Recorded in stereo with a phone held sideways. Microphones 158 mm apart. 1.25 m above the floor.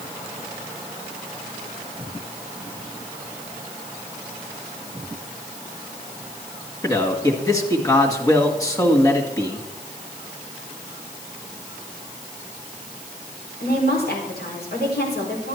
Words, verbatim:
If this be God's will, so let it be. And they must advertise, or they can't sell their product.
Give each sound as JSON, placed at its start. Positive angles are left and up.
{"t": 6.8, "sound": "a man speaking", "side_deg": 20, "distance_m": 1.8}
{"t": 13.6, "sound": "a woman speaking", "side_deg": 80, "distance_m": 4.0}